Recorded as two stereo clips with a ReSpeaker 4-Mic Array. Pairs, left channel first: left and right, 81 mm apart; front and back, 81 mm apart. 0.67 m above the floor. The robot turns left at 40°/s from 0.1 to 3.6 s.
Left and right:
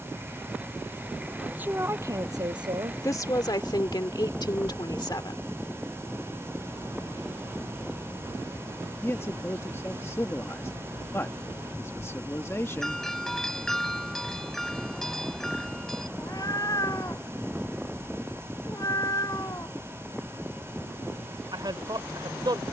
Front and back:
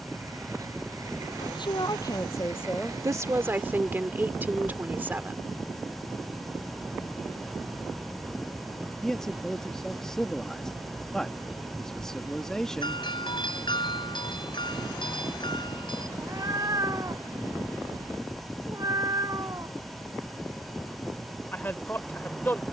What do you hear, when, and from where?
1.4 s a woman speaking: 15° right; by 2.9 s 75° right
3.0 s a woman speaking: 135° left; by 5.4 s 115° left
9.0 s a man speaking: 75° left
12.8 s a doorbell: 5° left
16.2 s a cat meowing: 135° left
21.5 s a man speaking: 65° right